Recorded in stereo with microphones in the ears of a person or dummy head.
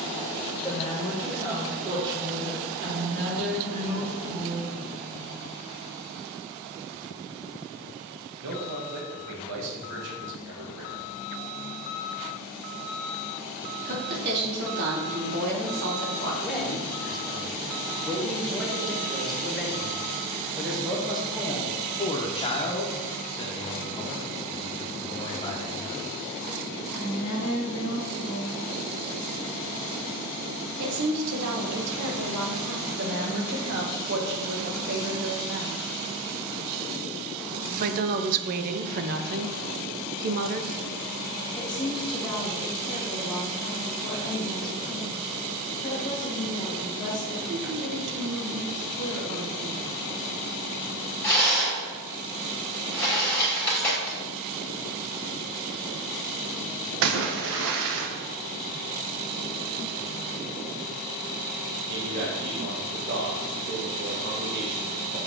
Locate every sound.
0.5 s a woman speaking: centre (ahead or behind), 3 m; by 2.6 s 30° right (ahead or behind), 1.7 m
2.8 s a woman speaking: 70° right (ahead or behind), 3 m
8.4 s a man speaking: 65° right (ahead or behind), 2 m
13.8 s a woman speaking: 60° right (ahead or behind), 2.5 m
16.4 s a man speaking: 5° left (ahead or behind), 1.3 m
22.0 s a man speaking: 25° left (ahead or behind), 0.8 m
26.9 s a woman speaking: 75° left (ahead or behind), 1.8 m
30.8 s a woman speaking: 60° right (ahead or behind), 1.3 m
32.9 s a woman speaking: 60° right (ahead or behind), 1.3 m
37.7 s a woman speaking: 45° right (ahead or behind), 0.6 m
41.5 s a woman speaking: 30° left (ahead or behind), 2 m
47.5 s a woman speaking: 85° right, 1.4 m
51.2 s a rattle: 15° left (ahead or behind), 2.5 m
57.0 s a splash: 65° right (ahead or behind), 0.9 m
61.9 s a man speaking: 60° right (ahead or behind), 1.1 m